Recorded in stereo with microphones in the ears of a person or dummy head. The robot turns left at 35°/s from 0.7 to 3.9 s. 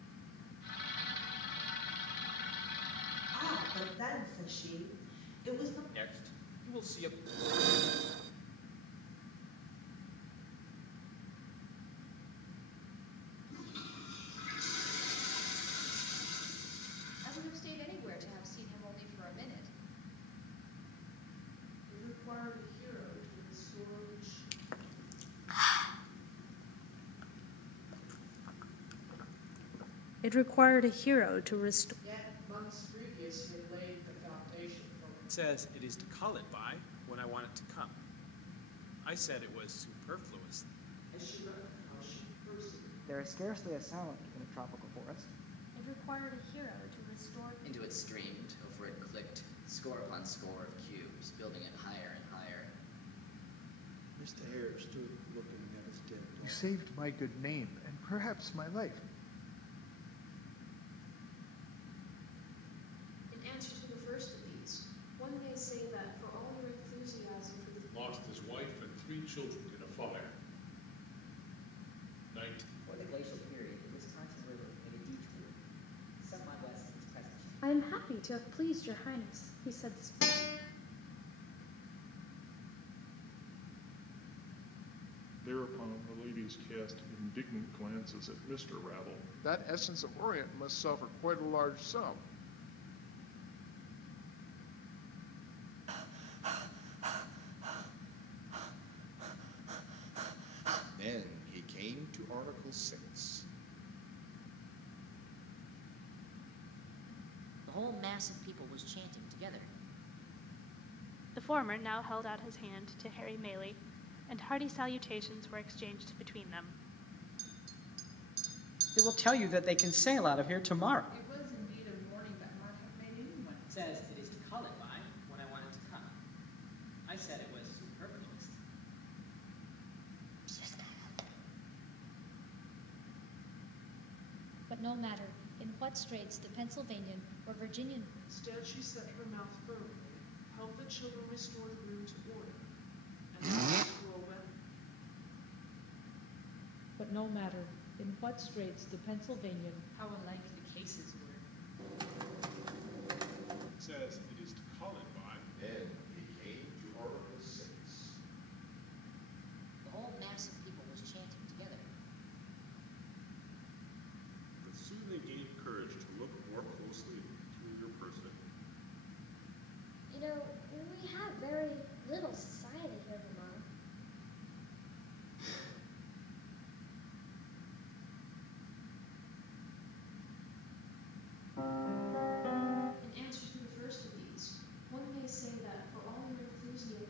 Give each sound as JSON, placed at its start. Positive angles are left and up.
{"t": 3.3, "sound": "a woman speaking", "side_deg": 50, "distance_m": 9.0}
{"t": 5.9, "sound": "a man speaking", "side_deg": 50, "distance_m": 2.0}
{"t": 7.3, "sound": "a whoosh", "side_deg": -65, "distance_m": 0.8}
{"t": 13.5, "sound": "a toilet flushing", "side_deg": 35, "distance_m": 5.0}
{"t": 17.2, "sound": "a woman speaking", "side_deg": 15, "distance_m": 4.0}
{"t": 21.9, "sound": "a woman speaking", "side_deg": 40, "distance_m": 7.0}
{"t": 24.5, "sound": "a pop", "side_deg": 80, "distance_m": 1.0}
{"t": 30.2, "sound": "a woman speaking", "side_deg": 50, "distance_m": 0.5}
{"t": 32.0, "sound": "a woman speaking", "side_deg": -30, "distance_m": 6.0}
{"t": 35.3, "sound": "a man speaking", "side_deg": 80, "distance_m": 0.9}
{"t": 41.1, "sound": "a woman speaking", "side_deg": 85, "distance_m": 6.5}
{"t": 43.1, "sound": "a man speaking", "side_deg": -10, "distance_m": 0.7}
{"t": 45.8, "sound": "a woman speaking", "side_deg": 35, "distance_m": 1.9}
{"t": 47.6, "sound": "a man speaking", "side_deg": 60, "distance_m": 3.5}
{"t": 54.1, "sound": "a man speaking", "side_deg": -85, "distance_m": 2.0}
{"t": 56.4, "sound": "a man speaking", "side_deg": 25, "distance_m": 0.7}
{"t": 63.3, "sound": "a woman speaking", "side_deg": 75, "distance_m": 6.0}
{"t": 67.9, "sound": "a man speaking", "side_deg": 35, "distance_m": 6.0}
{"t": 72.7, "sound": "a man speaking", "side_deg": 55, "distance_m": 2.5}
{"t": 77.6, "sound": "a woman speaking", "side_deg": 15, "distance_m": 1.0}
{"t": 80.2, "sound": "a guitar", "side_deg": 70, "distance_m": 3.5}
{"t": 85.4, "sound": "a man speaking", "side_deg": -5, "distance_m": 1.6}
{"t": 89.4, "sound": "a man speaking", "side_deg": 45, "distance_m": 0.6}
{"t": 95.9, "sound": "breathing", "side_deg": -30, "distance_m": 0.7}
{"t": 101.0, "sound": "a man speaking", "side_deg": -45, "distance_m": 0.9}
{"t": 107.7, "sound": "a man speaking", "side_deg": -60, "distance_m": 1.1}
{"t": 111.4, "sound": "a woman speaking", "side_deg": 10, "distance_m": 0.5}
{"t": 117.4, "sound": "a clink", "side_deg": -65, "distance_m": 3.0}
{"t": 119.0, "sound": "a man speaking", "side_deg": 5, "distance_m": 1.0}
{"t": 121.1, "sound": "a woman speaking", "side_deg": 35, "distance_m": 4.5}
{"t": 123.7, "sound": "a man speaking", "side_deg": 10, "distance_m": 4.0}
{"t": 130.5, "sound": "whispering", "side_deg": -25, "distance_m": 1.7}
{"t": 134.7, "sound": "a woman speaking", "side_deg": -45, "distance_m": 1.4}
{"t": 138.2, "sound": "a woman speaking", "side_deg": 35, "distance_m": 4.5}
{"t": 143.4, "sound": "a zipper", "side_deg": -40, "distance_m": 0.9}
{"t": 147.0, "sound": "a woman speaking", "side_deg": 35, "distance_m": 0.9}
{"t": 149.9, "sound": "a woman speaking", "side_deg": 10, "distance_m": 3.0}
{"t": 151.8, "sound": "typing on a keyboard", "side_deg": -20, "distance_m": 0.7}
{"t": 153.8, "sound": "a man speaking", "side_deg": -5, "distance_m": 3.5}
{"t": 155.6, "sound": "a man speaking", "side_deg": -5, "distance_m": 7.0}
{"t": 159.8, "sound": "a man speaking", "side_deg": -25, "distance_m": 3.0}
{"t": 164.6, "sound": "a man speaking", "side_deg": -70, "distance_m": 3.0}
{"t": 170.1, "sound": "a woman speaking", "side_deg": 20, "distance_m": 3.5}
{"t": 175.4, "sound": "breathing", "side_deg": 65, "distance_m": 5.0}
{"t": 181.6, "sound": "a piano", "side_deg": 35, "distance_m": 3.5}
{"t": 183.0, "sound": "a woman speaking", "side_deg": 35, "distance_m": 9.5}